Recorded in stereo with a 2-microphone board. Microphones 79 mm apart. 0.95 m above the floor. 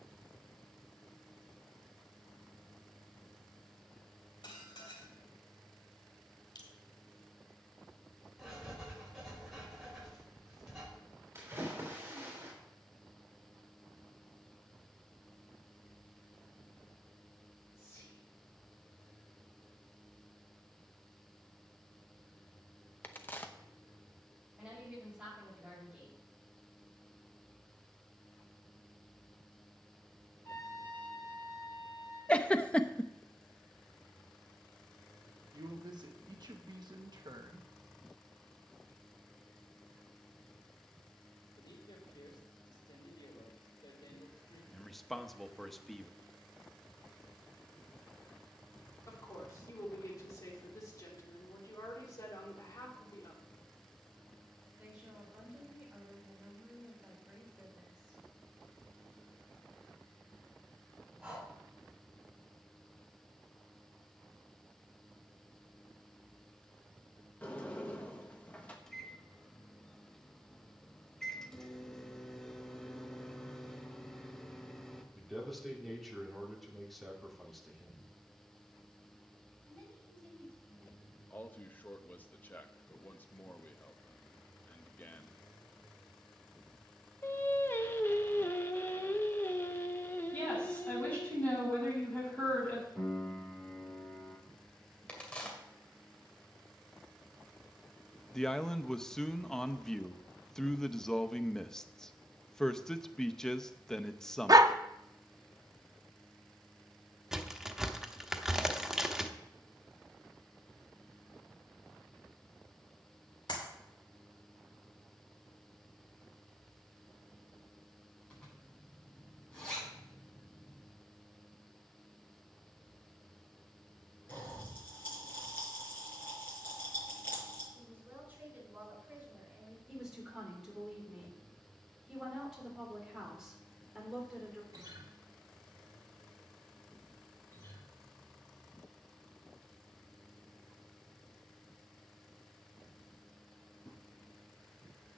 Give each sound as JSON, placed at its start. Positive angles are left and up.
{"t": 4.4, "sound": "dishes clattering", "side_deg": 80, "distance_m": 3.0}
{"t": 6.5, "sound": "dripping", "side_deg": 65, "distance_m": 2.5}
{"t": 8.4, "sound": "writing", "side_deg": -5, "distance_m": 5.0}
{"t": 11.3, "sound": "a splash", "side_deg": -30, "distance_m": 3.0}
{"t": 17.8, "sound": "whispering", "side_deg": 40, "distance_m": 2.0}
{"t": 23.0, "sound": "a crack", "side_deg": 25, "distance_m": 0.8}
{"t": 24.6, "sound": "a woman speaking", "side_deg": -10, "distance_m": 5.0}
{"t": 30.4, "sound": "a trumpet", "side_deg": 35, "distance_m": 4.5}
{"t": 32.3, "sound": "a giggle", "side_deg": 15, "distance_m": 0.5}
{"t": 35.5, "sound": "a man speaking", "side_deg": -65, "distance_m": 1.2}
{"t": 41.5, "sound": "a man speaking", "side_deg": 75, "distance_m": 3.5}
{"t": 44.7, "sound": "a man speaking", "side_deg": 0, "distance_m": 0.8}
{"t": 49.1, "sound": "a woman speaking", "side_deg": 45, "distance_m": 3.0}
{"t": 54.8, "sound": "a woman speaking", "side_deg": -10, "distance_m": 4.0}
{"t": 61.2, "sound": "breathing", "side_deg": -10, "distance_m": 6.5}
{"t": 67.4, "sound": "a sliding door", "side_deg": 20, "distance_m": 1.2}
{"t": 68.9, "sound": "a microwave", "side_deg": 5, "distance_m": 1.1}
{"t": 75.1, "sound": "a man speaking", "side_deg": 0, "distance_m": 2.5}
{"t": 79.7, "sound": "a woman speaking", "side_deg": 20, "distance_m": 5.0}
{"t": 81.3, "sound": "a man speaking", "side_deg": 20, "distance_m": 0.8}
{"t": 87.2, "sound": "singing", "side_deg": 30, "distance_m": 0.8}
{"t": 90.3, "sound": "a woman speaking", "side_deg": 20, "distance_m": 7.0}
{"t": 93.0, "sound": "a piano", "side_deg": -10, "distance_m": 6.0}
{"t": 95.1, "sound": "a crack", "side_deg": 15, "distance_m": 2.0}
{"t": 98.3, "sound": "a man speaking", "side_deg": 5, "distance_m": 0.6}
{"t": 104.5, "sound": "a dog barking", "side_deg": -50, "distance_m": 0.5}
{"t": 107.3, "sound": "a crack", "side_deg": -5, "distance_m": 0.8}
{"t": 113.5, "sound": "a clap", "side_deg": 70, "distance_m": 2.5}
{"t": 118.3, "sound": "a zipper", "side_deg": 15, "distance_m": 6.0}
{"t": 124.3, "sound": "a pop", "side_deg": 25, "distance_m": 6.0}
{"t": 127.8, "sound": "a woman speaking", "side_deg": -25, "distance_m": 4.5}
{"t": 129.9, "sound": "a woman speaking", "side_deg": -10, "distance_m": 3.5}
{"t": 134.7, "sound": "a guitar", "side_deg": -60, "distance_m": 1.5}
{"t": 137.5, "sound": "a guitar", "side_deg": 30, "distance_m": 6.5}
{"t": 143.8, "sound": "a thud", "side_deg": 20, "distance_m": 5.0}